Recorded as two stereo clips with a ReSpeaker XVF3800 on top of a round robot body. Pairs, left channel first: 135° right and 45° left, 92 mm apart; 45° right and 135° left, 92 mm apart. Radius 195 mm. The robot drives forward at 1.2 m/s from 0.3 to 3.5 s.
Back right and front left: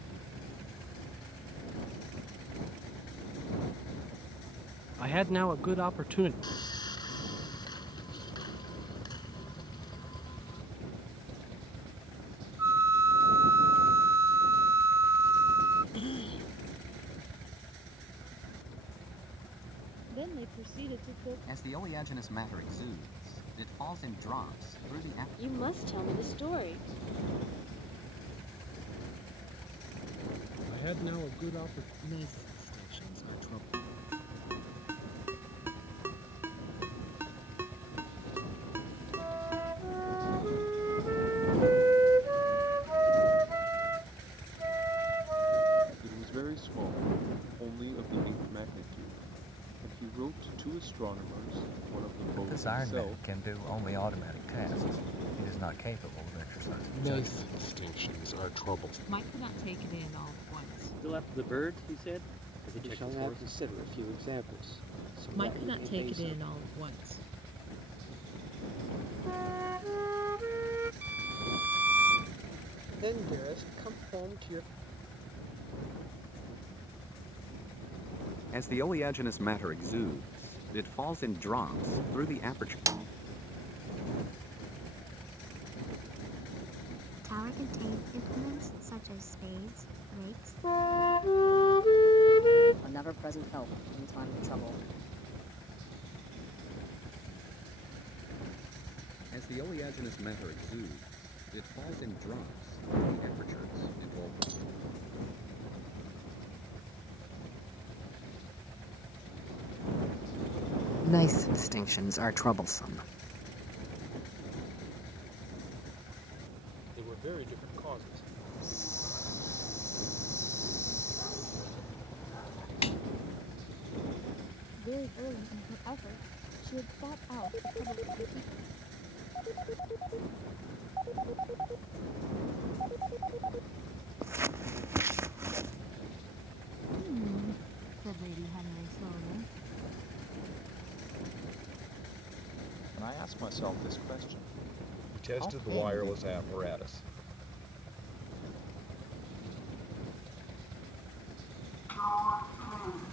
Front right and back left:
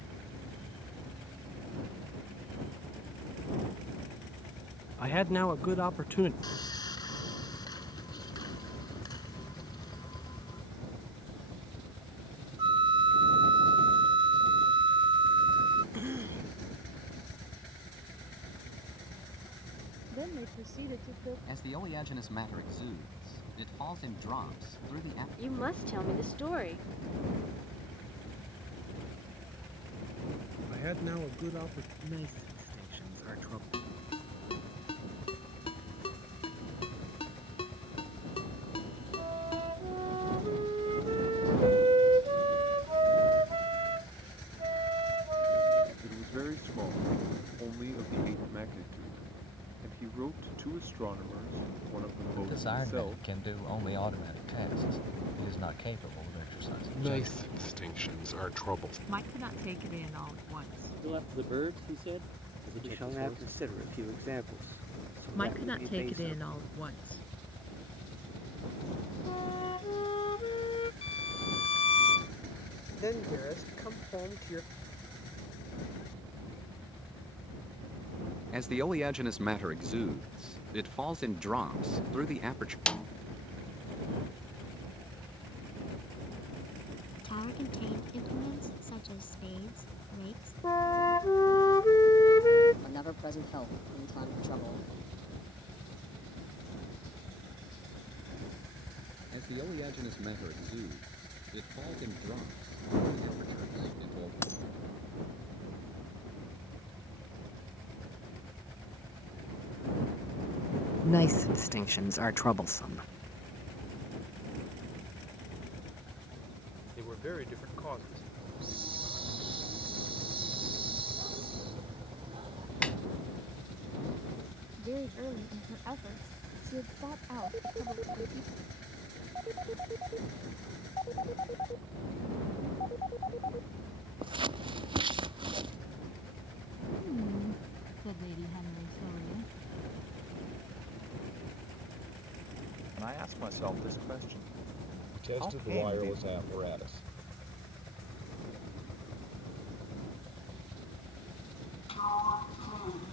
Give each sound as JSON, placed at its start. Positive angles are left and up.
{"t": 5.0, "sound": "a man speaking", "azimuth_deg": -10}
{"t": 6.4, "sound": "sawing", "azimuth_deg": -90}
{"t": 12.6, "sound": "a flute", "azimuth_deg": 105}
{"t": 15.9, "sound": "a cough", "azimuth_deg": -160}
{"t": 20.1, "sound": "a woman speaking", "azimuth_deg": 80}
{"t": 21.5, "sound": "a man speaking", "azimuth_deg": -85}
{"t": 25.4, "sound": "a woman speaking", "azimuth_deg": -120}
{"t": 30.7, "sound": "a man speaking", "azimuth_deg": -170}
{"t": 32.0, "sound": "a man speaking", "azimuth_deg": -155}
{"t": 33.7, "sound": "a ringtone", "azimuth_deg": -25}
{"t": 39.2, "sound": "a flute", "azimuth_deg": 110}
{"t": 46.0, "sound": "a man speaking", "azimuth_deg": 75}
{"t": 52.3, "sound": "a man speaking", "azimuth_deg": -75}
{"t": 56.9, "sound": "a man speaking", "azimuth_deg": -125}
{"t": 59.1, "sound": "a woman speaking", "azimuth_deg": -155}
{"t": 61.0, "sound": "a man speaking", "azimuth_deg": 145}
{"t": 62.8, "sound": "a man speaking", "azimuth_deg": 70}
{"t": 65.3, "sound": "a woman speaking", "azimuth_deg": 30}
{"t": 69.3, "sound": "a flute", "azimuth_deg": -20}
{"t": 71.0, "sound": "a violin", "azimuth_deg": -30}
{"t": 73.0, "sound": "a woman speaking", "azimuth_deg": 10}
{"t": 78.5, "sound": "a man speaking", "azimuth_deg": -155}
{"t": 82.9, "sound": "a snare drum", "azimuth_deg": 25}
{"t": 87.2, "sound": "a woman speaking", "azimuth_deg": -15}
{"t": 90.6, "sound": "a flute", "azimuth_deg": -100}
{"t": 92.8, "sound": "a man speaking", "azimuth_deg": -75}
{"t": 99.3, "sound": "a man speaking", "azimuth_deg": 170}
{"t": 104.4, "sound": "a dropped coin", "azimuth_deg": 20}
{"t": 111.0, "sound": "a man speaking", "azimuth_deg": -95}
{"t": 117.0, "sound": "a man speaking", "azimuth_deg": 30}
{"t": 118.4, "sound": "a hiss", "azimuth_deg": 160}
{"t": 122.8, "sound": "a snare drum", "azimuth_deg": -125}
{"t": 124.8, "sound": "a woman speaking", "azimuth_deg": -170}
{"t": 127.4, "sound": "a phone ringing", "azimuth_deg": -170}
{"t": 131.0, "sound": "a phone ringing", "azimuth_deg": -10}
{"t": 134.2, "sound": "scissors", "azimuth_deg": 105}
{"t": 137.0, "sound": "a woman speaking", "azimuth_deg": -15}
{"t": 142.9, "sound": "a man speaking", "azimuth_deg": -165}
{"t": 145.1, "sound": "a man speaking", "azimuth_deg": 135}
{"t": 151.9, "sound": "a sliding door", "azimuth_deg": -60}